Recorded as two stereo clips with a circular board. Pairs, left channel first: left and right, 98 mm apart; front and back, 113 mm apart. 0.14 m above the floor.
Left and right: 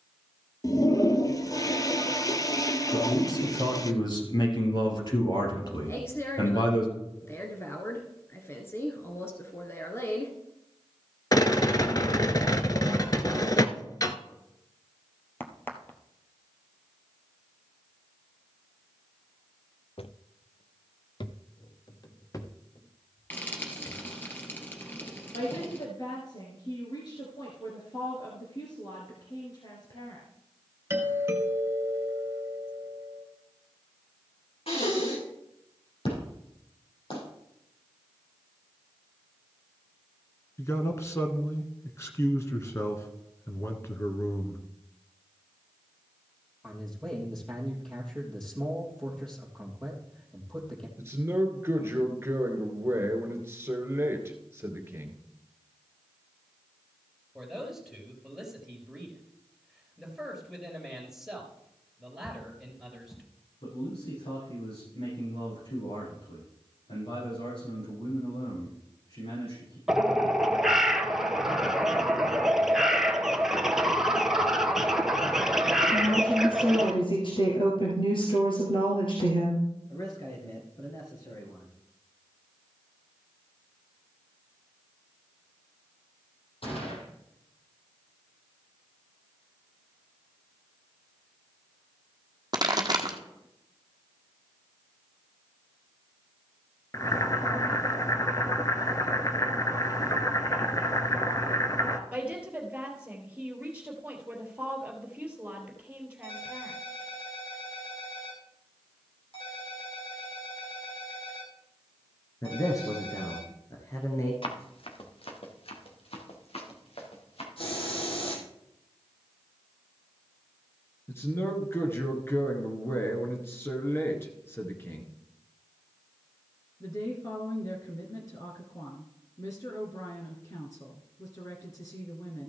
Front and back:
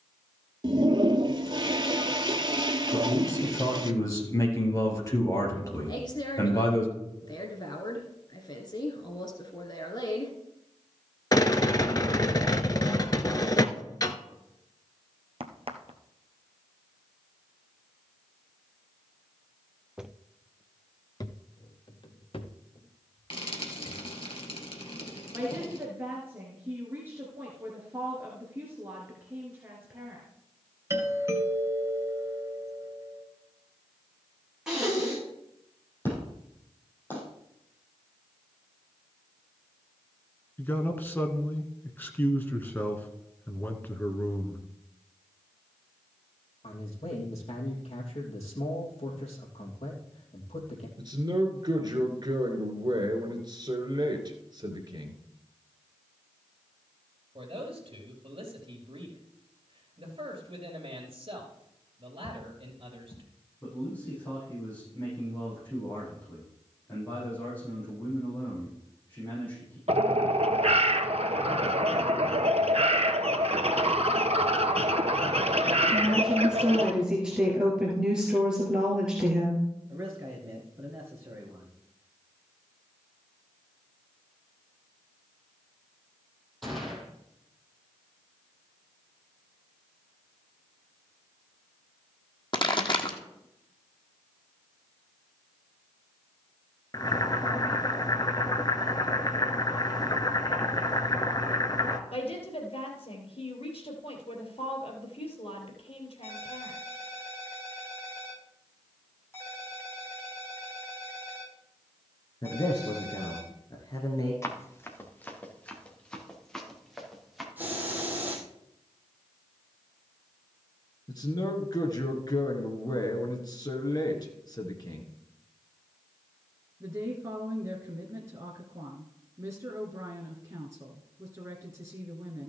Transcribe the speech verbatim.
Well, at least he thought he was making love too ardently, and by those they are devoured, I fancy, almost before they are laid. She got up suddenly, excused herself, and went to her room. "It's no good your going away when it's so late," said the king. But Lucy thought he was making love too ardently, and by those arts known to women alone, she managed to keep... Imagine the sad as each day opened new stores of knowledge to him. A risk, I admit, but a necessary one. This was a go, but heaven made... "It's no good your going away when it's so late," said the king. The day following their commitment to Occoquan, Mister O'Brien of Council was directed to see the women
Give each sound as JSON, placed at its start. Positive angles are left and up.
{"t": 0.6, "sound": "a toilet flushing", "azimuth_deg": 135, "distance_m": 0.6}
{"t": 2.9, "sound": "a man speaking", "azimuth_deg": 55, "distance_m": 3.5}
{"t": 5.9, "sound": "a woman speaking", "azimuth_deg": 35, "distance_m": 1.7}
{"t": 11.3, "sound": "a rattle", "azimuth_deg": 45, "distance_m": 0.6}
{"t": 15.4, "sound": "a crack", "azimuth_deg": 155, "distance_m": 1.1}
{"t": 20.0, "sound": "footsteps", "azimuth_deg": 95, "distance_m": 0.7}
{"t": 23.3, "sound": "frying", "azimuth_deg": 25, "distance_m": 2.5}
{"t": 25.3, "sound": "a woman speaking", "azimuth_deg": 115, "distance_m": 2.5}
{"t": 30.9, "sound": "a doorbell", "azimuth_deg": -140, "distance_m": 2.5}
{"t": 34.7, "sound": "breathing", "azimuth_deg": 95, "distance_m": 6.0}
{"t": 36.0, "sound": "an explosion", "azimuth_deg": 70, "distance_m": 5.0}
{"t": 40.6, "sound": "a man speaking", "azimuth_deg": 55, "distance_m": 1.4}
{"t": 46.6, "sound": "a man speaking", "azimuth_deg": 10, "distance_m": 3.0}
{"t": 51.0, "sound": "a man speaking", "azimuth_deg": -145, "distance_m": 2.0}
{"t": 57.4, "sound": "a man speaking", "azimuth_deg": -175, "distance_m": 2.5}
{"t": 62.2, "sound": "footsteps", "azimuth_deg": 10, "distance_m": 3.5}
{"t": 63.6, "sound": "a man speaking", "azimuth_deg": 75, "distance_m": 6.5}
{"t": 69.9, "sound": "a bird", "azimuth_deg": -175, "distance_m": 0.9}
{"t": 75.9, "sound": "a woman speaking", "azimuth_deg": 100, "distance_m": 2.5}
{"t": 79.9, "sound": "a man speaking", "azimuth_deg": 120, "distance_m": 2.5}
{"t": 86.6, "sound": "a gunshot", "azimuth_deg": 90, "distance_m": 3.5}
{"t": 92.5, "sound": "a pop", "azimuth_deg": -45, "distance_m": 1.3}
{"t": 96.9, "sound": "boiling", "azimuth_deg": 45, "distance_m": 0.9}
{"t": 102.1, "sound": "a woman speaking", "azimuth_deg": -15, "distance_m": 3.0}
{"t": 106.2, "sound": "a ringtone", "azimuth_deg": 70, "distance_m": 5.0}
{"t": 112.4, "sound": "a man speaking", "azimuth_deg": 45, "distance_m": 1.8}
{"t": 114.4, "sound": "running footsteps", "azimuth_deg": 65, "distance_m": 2.0}
{"t": 117.6, "sound": "a hiss", "azimuth_deg": 105, "distance_m": 3.0}
{"t": 121.1, "sound": "a man speaking", "azimuth_deg": 35, "distance_m": 1.8}
{"t": 126.8, "sound": "a woman speaking", "azimuth_deg": 125, "distance_m": 1.7}